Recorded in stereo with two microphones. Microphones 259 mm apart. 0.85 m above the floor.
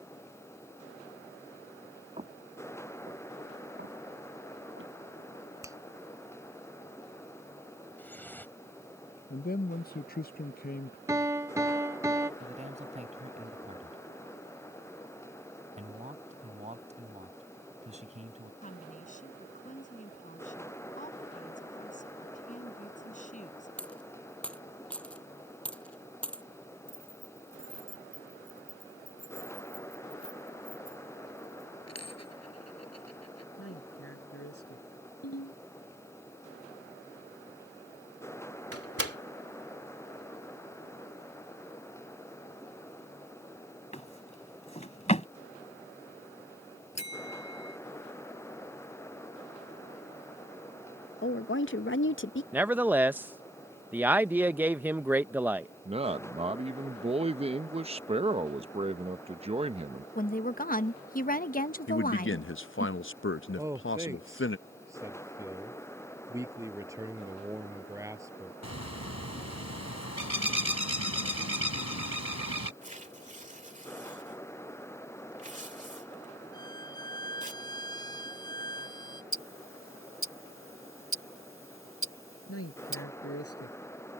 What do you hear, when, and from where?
2.2 s footsteps: 25° right (ahead or behind); by 4.9 s 45° right (ahead or behind)
5.6 s a finger snap: 10° right (ahead or behind)
8.0 s dripping: 5° left (ahead or behind)
9.3 s a man speaking: 35° left (ahead or behind)
11.1 s a piano: 10° right (ahead or behind)
12.4 s a man speaking: 25° right (ahead or behind)
18.6 s a woman speaking: 30° left (ahead or behind)
23.8 s a dropped coin: 5° left (ahead or behind)
26.9 s keys jangling: 30° left (ahead or behind)
31.9 s a dropped coin: 75° left (ahead or behind)
33.5 s a man speaking: 60° left (ahead or behind)
35.2 s a ringtone: 70° left (ahead or behind)
38.7 s a door slam: 65° right (ahead or behind)
43.9 s a drawer: 25° left (ahead or behind)
47.0 s a bell: 80° left
51.2 s a woman speaking: 50° left (ahead or behind)
52.5 s a man speaking: 5° right (ahead or behind)
55.9 s a man speaking: 25° right (ahead or behind)
60.1 s a woman speaking: 35° left (ahead or behind)
61.9 s a man speaking: 50° left (ahead or behind)
63.6 s a man speaking: 10° right (ahead or behind)
68.6 s a bird: 80° left
72.8 s tearing paper: 30° right (ahead or behind)
76.5 s a violin: 15° left (ahead or behind)
79.3 s ticking: 55° right (ahead or behind)
82.5 s a man speaking: 60° left (ahead or behind)